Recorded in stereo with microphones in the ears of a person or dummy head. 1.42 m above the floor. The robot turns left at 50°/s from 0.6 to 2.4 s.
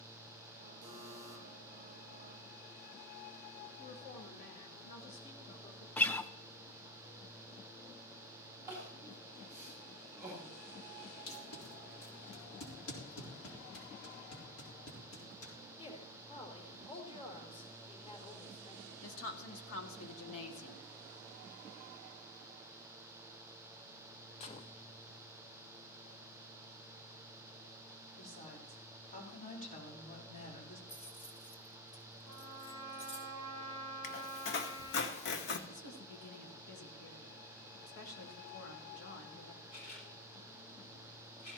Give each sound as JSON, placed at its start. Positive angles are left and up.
{"t": 0.8, "sound": "a buzzer", "side_deg": -80, "distance_m": 9.0}
{"t": 3.8, "sound": "a woman speaking", "side_deg": 50, "distance_m": 1.6}
{"t": 6.0, "sound": "a guitar", "side_deg": 10, "distance_m": 0.6}
{"t": 8.7, "sound": "crying", "side_deg": -15, "distance_m": 3.5}
{"t": 11.3, "sound": "tape being pulled", "side_deg": 90, "distance_m": 3.5}
{"t": 15.8, "sound": "a woman speaking", "side_deg": 40, "distance_m": 4.5}
{"t": 19.0, "sound": "a woman speaking", "side_deg": 80, "distance_m": 2.0}
{"t": 24.4, "sound": "a gunshot", "side_deg": 40, "distance_m": 0.8}
{"t": 28.2, "sound": "a woman speaking", "side_deg": 40, "distance_m": 4.0}
{"t": 30.9, "sound": "keys jangling", "side_deg": 35, "distance_m": 1.5}
{"t": 32.2, "sound": "a trumpet", "side_deg": 30, "distance_m": 5.5}
{"t": 34.0, "sound": "a squeak", "side_deg": 60, "distance_m": 1.2}
{"t": 35.7, "sound": "a woman speaking", "side_deg": 70, "distance_m": 2.5}
{"t": 39.7, "sound": "a camera shutter", "side_deg": 80, "distance_m": 7.0}